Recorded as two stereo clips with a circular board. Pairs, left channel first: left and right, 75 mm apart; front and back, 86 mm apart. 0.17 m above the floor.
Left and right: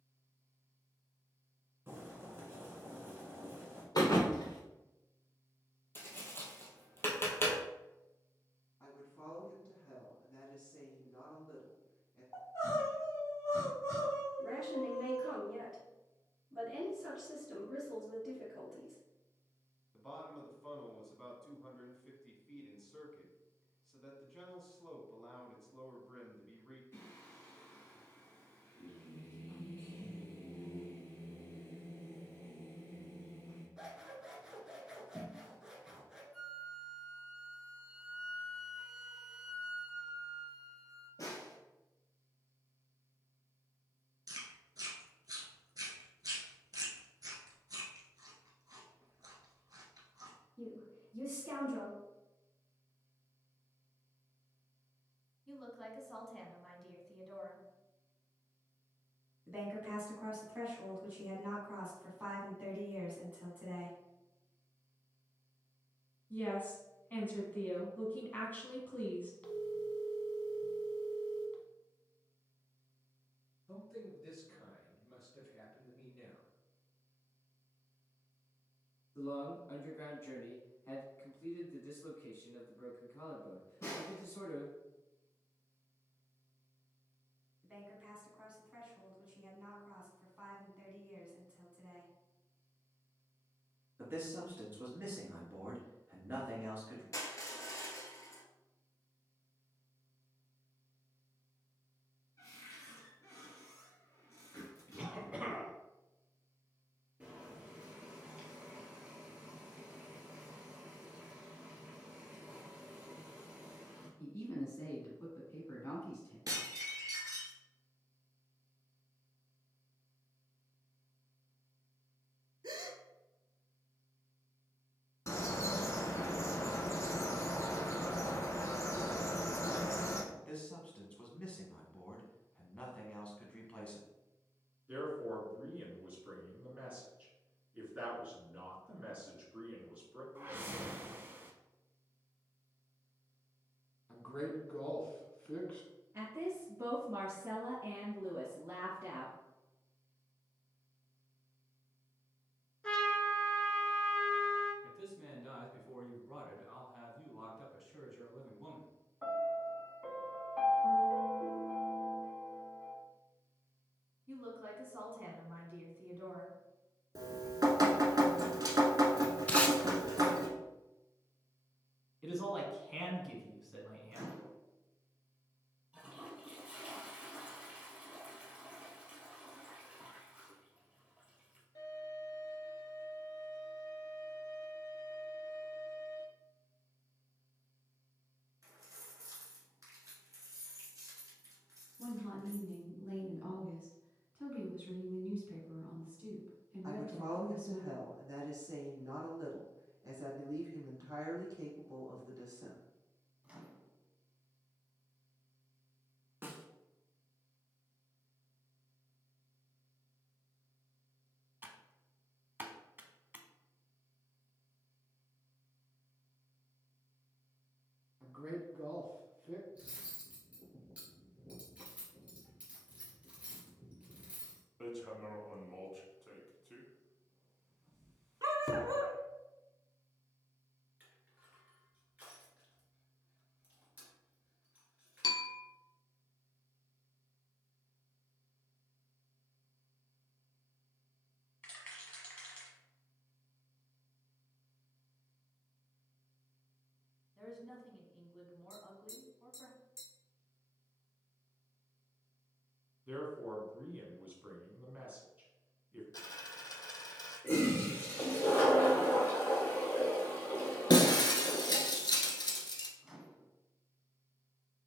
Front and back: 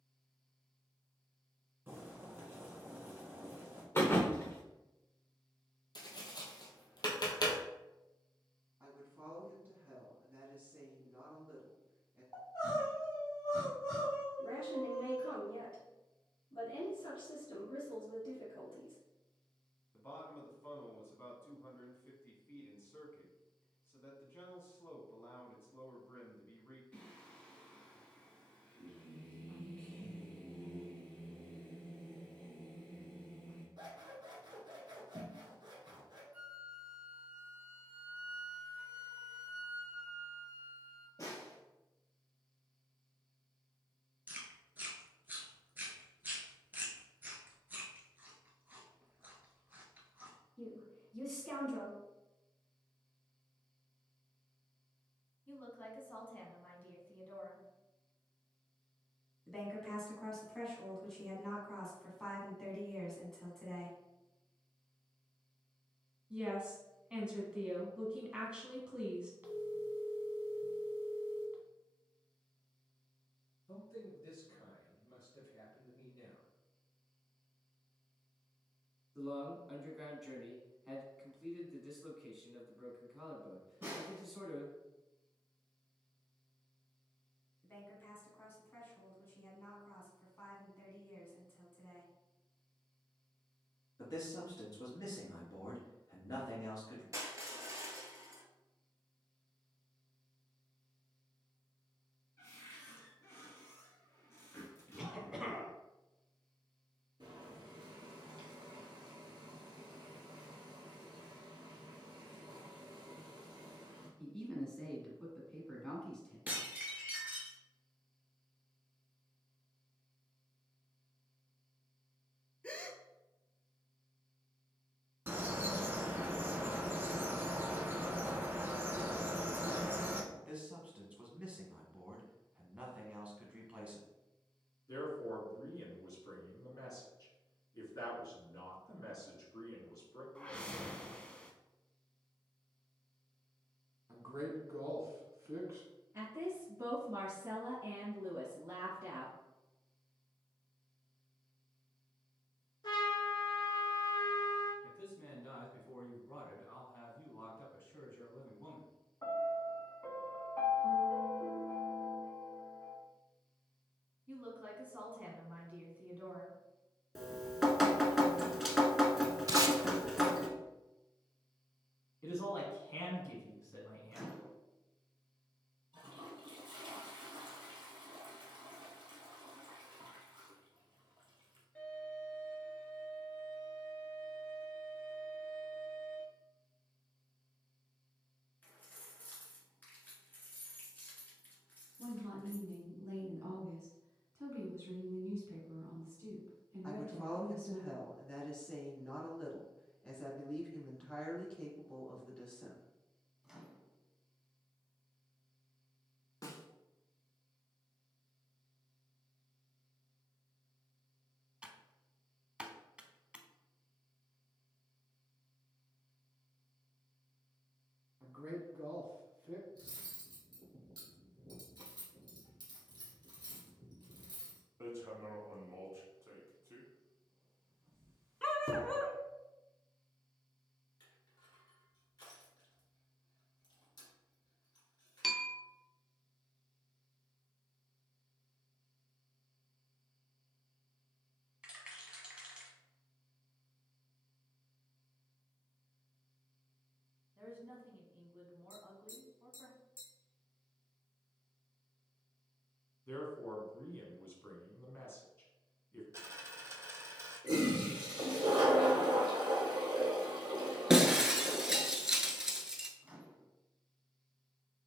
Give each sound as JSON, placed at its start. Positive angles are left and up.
{"t": 1.9, "sound": "boiling", "azimuth_deg": -130, "distance_m": 1.4}
{"t": 4.0, "sound": "a thud", "azimuth_deg": 60, "distance_m": 1.5}
{"t": 6.0, "sound": "tapping", "azimuth_deg": 35, "distance_m": 1.1}
{"t": 8.8, "sound": "a woman speaking", "azimuth_deg": 140, "distance_m": 1.8}
{"t": 12.3, "sound": "crying", "azimuth_deg": 45, "distance_m": 2.0}
{"t": 14.4, "sound": "a woman speaking", "azimuth_deg": -10, "distance_m": 2.0}
{"t": 19.9, "sound": "a man speaking", "azimuth_deg": 10, "distance_m": 1.1}
{"t": 26.9, "sound": "singing", "azimuth_deg": 60, "distance_m": 1.7}
{"t": 33.8, "sound": "scissors", "azimuth_deg": -170, "distance_m": 1.4}
{"t": 36.3, "sound": "a flute", "azimuth_deg": -175, "distance_m": 1.0}
{"t": 41.2, "sound": "a snare drum", "azimuth_deg": 50, "distance_m": 1.4}
{"t": 44.3, "sound": "chewing", "azimuth_deg": -115, "distance_m": 1.1}
{"t": 50.6, "sound": "a woman speaking", "azimuth_deg": -85, "distance_m": 1.4}
{"t": 55.5, "sound": "a woman speaking", "azimuth_deg": 5, "distance_m": 1.0}
{"t": 59.5, "sound": "a woman speaking", "azimuth_deg": -80, "distance_m": 1.4}
{"t": 66.3, "sound": "a woman speaking", "azimuth_deg": 115, "distance_m": 1.4}
{"t": 69.4, "sound": "a phone ringing", "azimuth_deg": 145, "distance_m": 1.0}
{"t": 73.7, "sound": "a man speaking", "azimuth_deg": 5, "distance_m": 1.8}
{"t": 79.2, "sound": "a man speaking", "azimuth_deg": 95, "distance_m": 1.6}
{"t": 83.8, "sound": "a snare drum", "azimuth_deg": 125, "distance_m": 2.0}
{"t": 87.6, "sound": "a woman speaking", "azimuth_deg": -30, "distance_m": 1.7}
{"t": 94.0, "sound": "a man speaking", "azimuth_deg": -30, "distance_m": 2.0}
{"t": 97.1, "sound": "crushing", "azimuth_deg": 130, "distance_m": 1.1}
{"t": 102.4, "sound": "a cupboard door", "azimuth_deg": 50, "distance_m": 2.5}
{"t": 105.0, "sound": "a cough", "azimuth_deg": -115, "distance_m": 1.1}
{"t": 107.2, "sound": "boiling", "azimuth_deg": -160, "distance_m": 1.6}
{"t": 114.2, "sound": "a man speaking", "azimuth_deg": 75, "distance_m": 1.5}
{"t": 116.5, "sound": "dishes clattering", "azimuth_deg": -110, "distance_m": 1.6}
{"t": 122.6, "sound": "a gasp", "azimuth_deg": -75, "distance_m": 0.5}
{"t": 125.3, "sound": "a bird", "azimuth_deg": 125, "distance_m": 0.8}
{"t": 130.3, "sound": "a man speaking", "azimuth_deg": 135, "distance_m": 1.1}
{"t": 134.9, "sound": "a man speaking", "azimuth_deg": -20, "distance_m": 2.5}
{"t": 140.3, "sound": "a whoosh", "azimuth_deg": -65, "distance_m": 0.6}
{"t": 144.1, "sound": "a man speaking", "azimuth_deg": 160, "distance_m": 1.4}
{"t": 146.1, "sound": "a woman speaking", "azimuth_deg": -130, "distance_m": 1.8}
{"t": 152.8, "sound": "a trumpet", "azimuth_deg": 15, "distance_m": 1.1}
{"t": 154.8, "sound": "a man speaking", "azimuth_deg": -10, "distance_m": 1.4}
{"t": 159.2, "sound": "a piano", "azimuth_deg": -15, "distance_m": 1.1}
{"t": 164.3, "sound": "a woman speaking", "azimuth_deg": -125, "distance_m": 1.3}
{"t": 167.2, "sound": "dripping", "azimuth_deg": -95, "distance_m": 0.9}
{"t": 169.5, "sound": "tape being pulled", "azimuth_deg": 155, "distance_m": 0.6}
{"t": 172.2, "sound": "a man speaking", "azimuth_deg": -5, "distance_m": 1.6}
{"t": 174.1, "sound": "a microwave", "azimuth_deg": -100, "distance_m": 1.2}
{"t": 175.9, "sound": "a toilet flushing", "azimuth_deg": -160, "distance_m": 1.9}
{"t": 181.8, "sound": "a violin", "azimuth_deg": 70, "distance_m": 1.2}
{"t": 188.6, "sound": "keys jangling", "azimuth_deg": -65, "distance_m": 1.7}
{"t": 192.0, "sound": "a woman speaking", "azimuth_deg": -145, "distance_m": 1.4}
{"t": 196.8, "sound": "a woman speaking", "azimuth_deg": -75, "distance_m": 1.8}
{"t": 203.4, "sound": "a microwave", "azimuth_deg": -110, "distance_m": 0.8}
{"t": 206.4, "sound": "a snare drum", "azimuth_deg": -35, "distance_m": 0.7}
{"t": 211.6, "sound": "typing on a keyboard", "azimuth_deg": -115, "distance_m": 0.5}
{"t": 218.2, "sound": "a man speaking", "azimuth_deg": -140, "distance_m": 1.2}
{"t": 219.8, "sound": "cutlery clinking", "azimuth_deg": -160, "distance_m": 1.8}
{"t": 224.8, "sound": "hammering", "azimuth_deg": 180, "distance_m": 1.1}
{"t": 228.4, "sound": "a dog barking", "azimuth_deg": -75, "distance_m": 0.6}
{"t": 231.0, "sound": "crushing", "azimuth_deg": -20, "distance_m": 1.9}
{"t": 235.2, "sound": "a bell", "azimuth_deg": 90, "distance_m": 0.6}
{"t": 241.6, "sound": "a rattle", "azimuth_deg": 125, "distance_m": 1.3}
{"t": 247.4, "sound": "a woman speaking", "azimuth_deg": -170, "distance_m": 1.1}
{"t": 248.7, "sound": "tapping", "azimuth_deg": 10, "distance_m": 2.0}
{"t": 253.1, "sound": "a man speaking", "azimuth_deg": -40, "distance_m": 1.3}
{"t": 256.1, "sound": "a dropped coin", "azimuth_deg": 125, "distance_m": 0.6}
{"t": 257.4, "sound": "a toilet flushing", "azimuth_deg": 150, "distance_m": 2.0}
{"t": 260.9, "sound": "breaking glass", "azimuth_deg": 95, "distance_m": 0.7}
{"t": 263.0, "sound": "a microwave", "azimuth_deg": -155, "distance_m": 0.8}